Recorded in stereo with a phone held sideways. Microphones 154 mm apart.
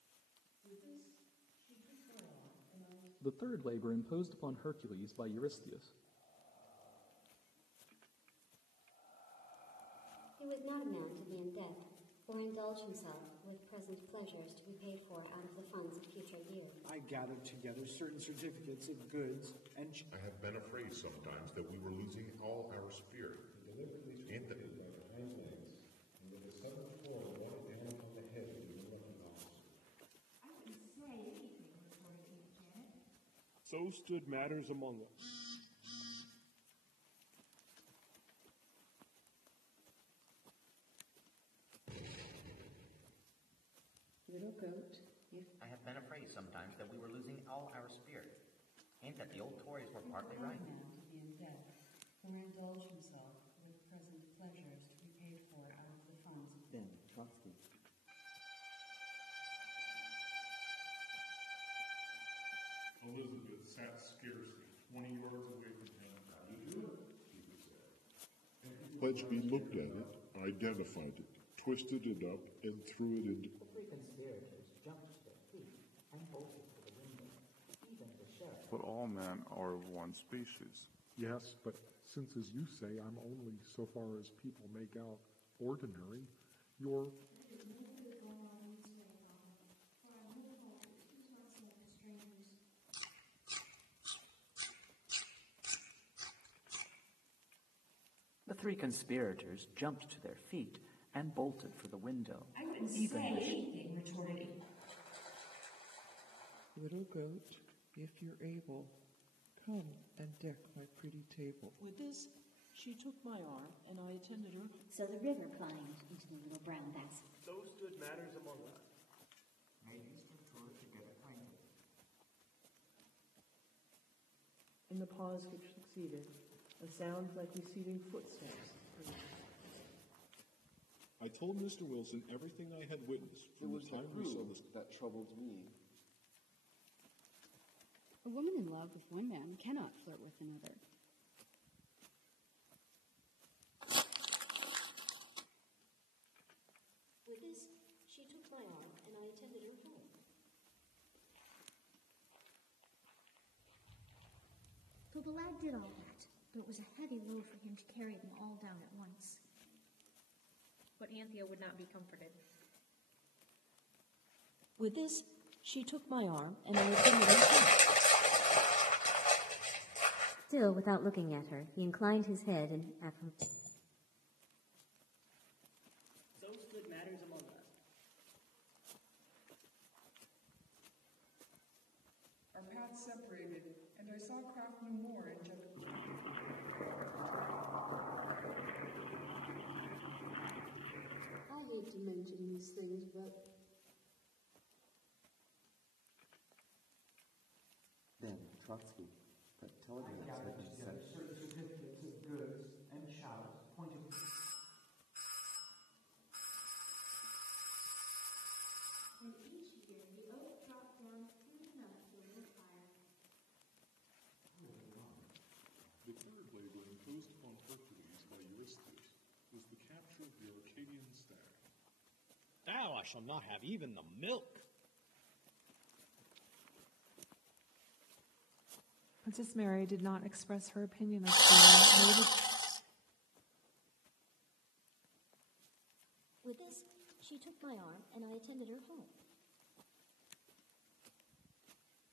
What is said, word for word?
The third labor imposed upon Hercules by Eurystheus. He was not a man to be in debt, or indulge himself with present pleasures to be paid for out of the funds of future years. I gathered together certain certificates of goods and... I have been afraid sometimes that we were losing all our spirit. He delivered these and the... like hind legs, and with a sudden fall, brought it down on the head of the unlucky officer. I wouldn't say anything before it came, Janet. So stood matters among us. Little goat, if... I have been afraid sometimes that we were losing all our spirit, and that the old Tories were partly right. Man to be in debt, or indulge himself with present pleasures to be paid for out of the funds. Then, Trotsky. Elizabeth sat scarcely twenty yards away from him. How do you do it? He would say. Fledgeby looked at it, identified it, twisted it up, and threw it into... The three conspirators jumped to their feet and bolted for the window, even the sheriff. But all men are of one species. Yes, but since, as you say, I'm only, so far as people make out, ordinary, you're... The three conspirators jumped to their feet and bolted for the window. I wouldn't Even say anything, retorted he. Little goat, if you're able, come and deck my pretty table. With this, she took my arm, and I attended her. So the river climbed into the little brown basket. So stood matters among us. Ladies conferred together kindly. In the pause which succeeded, a sound like receding footsteps. I told Mister Wilson everything I had witnessed from the time we saw this. That troubled me. A woman in love with one man cannot flirt with another. With this, she took my arm, and I attended her home. So the lad did all that, but it was a heavy load for him to carry them all down at once. But Anthea would not be comforted. With this, she took my arm, and I attended her. Still, without looking at her, he inclined his head and affirmed. So stood matters among us. Our paths separated, and I saw Kraft no more and jumped. I hate to mention these things, but... Then, Trotsky, that telegrams had been sent. Certain certificates of goods and shouts pointing... And each year, the oak dropped down through the nuts over the fire. The third labor imposed upon Hercules by Eurystheus was the capture of the Arcadian stag. Now I shall not have even the milk. Princess Mary did not express her opinion of the With this, she took my arm, and I attended her home.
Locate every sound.
0.6 s a woman speaking: 80° left, 5 m; by 3.1 s 55° left (ahead or behind), 6 m
3.2 s a man speaking: 30° left (ahead or behind), 0.7 m
6.0 s breathing: 65° left (ahead or behind), 5 m
10.4 s a woman speaking: 35° left (ahead or behind), 3.5 m
16.8 s a man speaking: 55° right (ahead or behind), 2 m
20.1 s a man speaking: 80° right, 3 m
23.5 s a man speaking: 75° left (ahead or behind), 5 m
30.4 s a woman speaking: 15° left (ahead or behind), 8 m
33.7 s a man speaking: 50° right (ahead or behind), 0.6 m
35.2 s a phone buzzing: 35° right (ahead or behind), 2.5 m
41.9 s an explosion: 65° right (ahead or behind), 1.0 m
44.3 s a woman speaking: 75° right (ahead or behind), 1.8 m
45.6 s a man speaking: 10° left (ahead or behind), 4 m
50.0 s a woman speaking: 60° left (ahead or behind), 5 m
56.7 s a man speaking: 50° left (ahead or behind), 1.6 m
58.1 s a violin: centre (ahead or behind), 1.1 m
63.0 s a man speaking: 75° left (ahead or behind), 7 m
66.3 s a man speaking: 70° left (ahead or behind), 8.5 m
69.0 s a man speaking: 60° left (ahead or behind), 1.2 m
73.6 s a man speaking: 25° left (ahead or behind), 3.5 m
78.7 s a man speaking: 15° left (ahead or behind), 0.5 m
81.2 s a man speaking: 10° left (ahead or behind), 0.7 m
87.3 s a woman speaking: 65° left (ahead or behind), 9.5 m
92.9 s chewing: 25° right (ahead or behind), 1.5 m
98.5 s a man speaking: 10° right (ahead or behind), 1.1 m
102.5 s a woman speaking: 50° left (ahead or behind), 7 m
104.6 s crushing: 35° left (ahead or behind), 5.5 m
106.8 s a woman speaking: 55° right (ahead or behind), 0.7 m
111.8 s a woman speaking: 40° right (ahead or behind), 1.8 m
114.9 s a woman speaking: 55° right (ahead or behind), 2 m
117.4 s a man speaking: 10° left (ahead or behind), 4 m
119.8 s a man speaking: 15° right (ahead or behind), 6.5 m
124.9 s a woman speaking: 15° right (ahead or behind), 1.6 m
128.2 s scissors: 50° left (ahead or behind), 9.5 m
131.2 s a man speaking: 50° left (ahead or behind), 1.1 m
133.6 s a man speaking: 40° left (ahead or behind), 1.7 m
138.2 s a woman speaking: 45° right (ahead or behind), 0.6 m
143.8 s crumpling: 30° right (ahead or behind), 0.5 m
147.3 s a woman speaking: 45° right (ahead or behind), 3.5 m
150.3 s footsteps: 45° left (ahead or behind), 5 m; by 156.1 s 30° left (ahead or behind), 7.5 m
155.1 s a woman speaking: 70° right (ahead or behind), 1.2 m
161.0 s a woman speaking: 70° left (ahead or behind), 1.4 m
164.8 s a woman speaking: 35° right (ahead or behind), 0.8 m
166.7 s crushing: 50° left (ahead or behind), 0.9 m
170.5 s a woman speaking: 20° left (ahead or behind), 0.7 m
173.4 s a dropped coin: 50° left (ahead or behind), 1.0 m
176.4 s a man speaking: 70° left (ahead or behind), 2.5 m
182.5 s a woman speaking: 80° right, 4.5 m
185.8 s boiling: 35° left (ahead or behind), 4 m
191.5 s a woman speaking: 25° right (ahead or behind), 2.5 m
198.2 s a man speaking: 25° right (ahead or behind), 1.8 m
200.0 s a man speaking: 10° left (ahead or behind), 6.5 m
204.1 s a doorbell: 75° right (ahead or behind), 4 m
209.2 s a woman speaking: 35° left (ahead or behind), 9.5 m
214.5 s a man speaking: 85° left, 7.5 m
216.0 s a man speaking: 65° right (ahead or behind), 2.5 m
222.7 s a man speaking: 50° right (ahead or behind), 0.5 m
229.2 s a woman speaking: centre (ahead or behind), 0.7 m
231.3 s sawing: 25° left (ahead or behind), 0.5 m
236.4 s a woman speaking: 35° right (ahead or behind), 1.2 m